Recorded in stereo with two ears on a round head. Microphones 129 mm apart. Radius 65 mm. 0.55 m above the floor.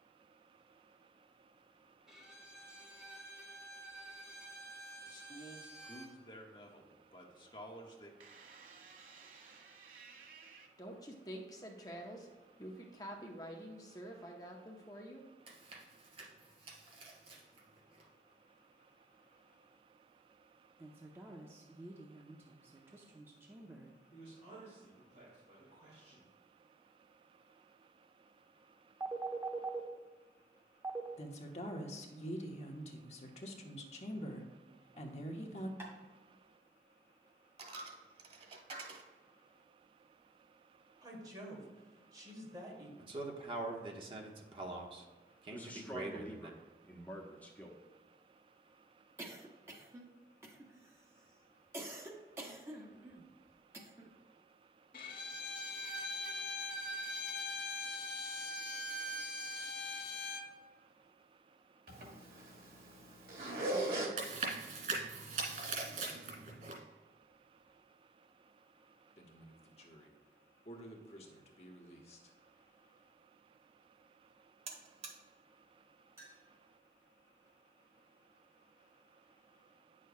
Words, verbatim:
Schools proved their mettle by the scholars they... Don't you think, said Traddles, you could copy writing, sir, if I got them for you? And Sir Doris leading him to Sir Tristram's chamber. He was honestly perplexed by the question. Then Sir Doris yeaded him to Sir Tristram's chamber, and there he found... By Jove, she's that evil. And so the power of the descendants of Pelops came to be greater than them. In Margaret's guilt. Order the prisoner to be released.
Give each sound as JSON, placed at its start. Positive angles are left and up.
{"t": 2.1, "sound": "a violin", "side_deg": -5, "distance_m": 1.1}
{"t": 5.1, "sound": "a man speaking", "side_deg": 35, "distance_m": 1.0}
{"t": 8.2, "sound": "a squeak", "side_deg": -65, "distance_m": 1.0}
{"t": 10.8, "sound": "a woman speaking", "side_deg": 25, "distance_m": 0.7}
{"t": 15.5, "sound": "chewing", "side_deg": -40, "distance_m": 2.0}
{"t": 20.8, "sound": "a woman speaking", "side_deg": -15, "distance_m": 0.7}
{"t": 24.1, "sound": "a man speaking", "side_deg": -45, "distance_m": 3.5}
{"t": 29.0, "sound": "a phone ringing", "side_deg": -15, "distance_m": 0.6}
{"t": 31.2, "sound": "a woman speaking", "side_deg": 45, "distance_m": 1.0}
{"t": 35.8, "sound": "tapping", "side_deg": -15, "distance_m": 1.6}
{"t": 37.6, "sound": "a dropped coin", "side_deg": -45, "distance_m": 1.5}
{"t": 41.0, "sound": "a woman speaking", "side_deg": -25, "distance_m": 2.0}
{"t": 43.0, "sound": "a man speaking", "side_deg": -35, "distance_m": 1.1}
{"t": 45.5, "sound": "a man speaking", "side_deg": 10, "distance_m": 0.9}
{"t": 49.2, "sound": "a cough", "side_deg": -20, "distance_m": 1.0}
{"t": 54.9, "sound": "a violin", "side_deg": 65, "distance_m": 0.7}
{"t": 61.9, "sound": "a zipper", "side_deg": -70, "distance_m": 1.9}
{"t": 64.2, "sound": "chewing", "side_deg": -60, "distance_m": 2.5}
{"t": 69.2, "sound": "a man speaking", "side_deg": 45, "distance_m": 1.1}
{"t": 74.7, "sound": "a buzzer", "side_deg": -45, "distance_m": 1.2}
{"t": 76.2, "sound": "a clink", "side_deg": -20, "distance_m": 1.8}